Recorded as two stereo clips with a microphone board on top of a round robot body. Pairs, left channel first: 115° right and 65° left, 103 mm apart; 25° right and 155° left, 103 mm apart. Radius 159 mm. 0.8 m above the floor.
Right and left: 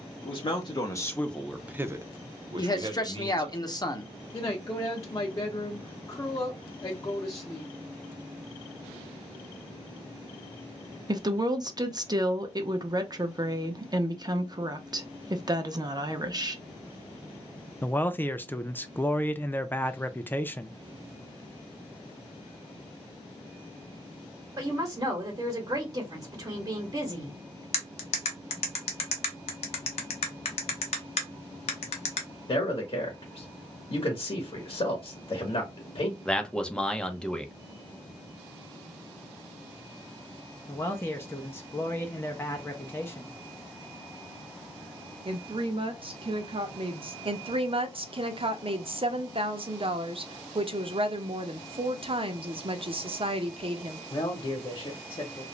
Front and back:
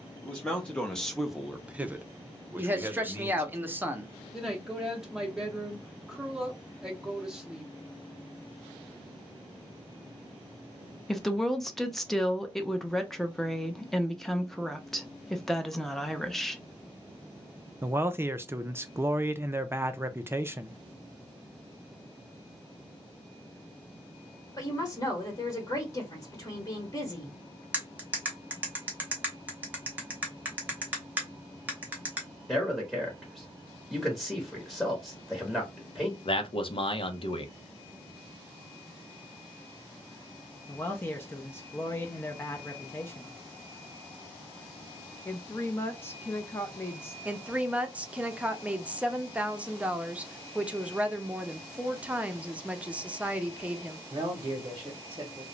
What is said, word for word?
It was mounted on a swivel or pivot. It had stretched me out in the sun. Then I'd go down to my bedroom, curl up, and go to sleep. If the world stood still, it would retrograde and become corrupt, if that is not Irish. The wealthier students gloried in their bad reputation. But you must know that there is a great difference between being busy There are the characters. You can see for yourselves they have not been painted. That was my undoing. The wealthier students gloried in their bad reputation. In three months, Kennicott made... In three months, Kennicott made seven thousand dollars, which was rather more than four times as much as society paid him. Well, dear Bishop, said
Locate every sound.
0.2 s a man speaking: 95° right, 0.9 m; by 3.6 s 90° left, 1.3 m
2.6 s a man speaking: 140° right, 0.9 m
4.3 s a woman speaking: 120° right, 1.1 m
11.1 s a woman speaking: 65° left, 0.8 m
17.8 s a man speaking: 165° right, 0.5 m
24.6 s a woman speaking: 20° left, 1.3 m
27.7 s cutlery clinking: 130° right, 0.6 m
32.5 s a man speaking: 105° right, 1.1 m
36.2 s a man speaking: 35° right, 0.7 m
40.7 s a man speaking: 70° right, 0.8 m
45.2 s a woman speaking: 40° left, 0.5 m
47.2 s a woman speaking: 80° left, 0.7 m
54.1 s a man speaking: 155° right, 0.9 m